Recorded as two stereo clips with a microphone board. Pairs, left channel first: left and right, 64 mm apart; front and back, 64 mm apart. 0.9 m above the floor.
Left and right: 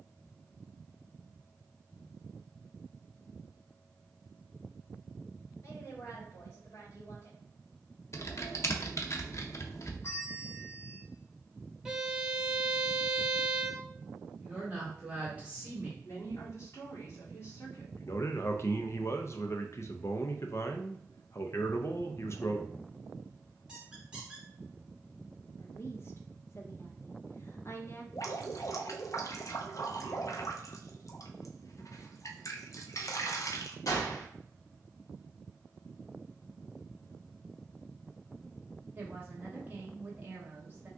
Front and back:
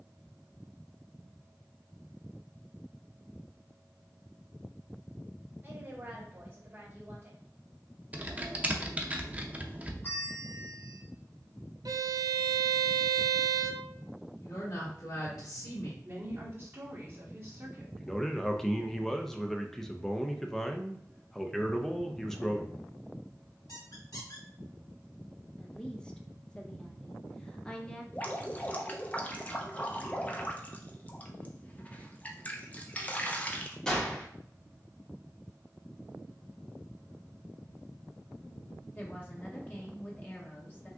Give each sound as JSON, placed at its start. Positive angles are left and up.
{"t": 5.6, "sound": "a woman speaking", "azimuth_deg": 120, "distance_m": 1.9}
{"t": 8.1, "sound": "typing on a keyboard", "azimuth_deg": 115, "distance_m": 0.5}
{"t": 10.0, "sound": "a bell", "azimuth_deg": 50, "distance_m": 1.4}
{"t": 11.8, "sound": "a violin", "azimuth_deg": -170, "distance_m": 0.6}
{"t": 14.4, "sound": "a woman speaking", "azimuth_deg": -20, "distance_m": 2.0}
{"t": 16.0, "sound": "a woman speaking", "azimuth_deg": 130, "distance_m": 1.8}
{"t": 18.0, "sound": "a man speaking", "azimuth_deg": 85, "distance_m": 0.6}
{"t": 23.7, "sound": "a squeak", "azimuth_deg": -15, "distance_m": 1.4}
{"t": 25.6, "sound": "a woman speaking", "azimuth_deg": 70, "distance_m": 0.7}
{"t": 28.1, "sound": "dripping", "azimuth_deg": 65, "distance_m": 0.6}
{"t": 33.9, "sound": "a gunshot", "azimuth_deg": 80, "distance_m": 1.1}
{"t": 39.0, "sound": "a woman speaking", "azimuth_deg": -45, "distance_m": 0.8}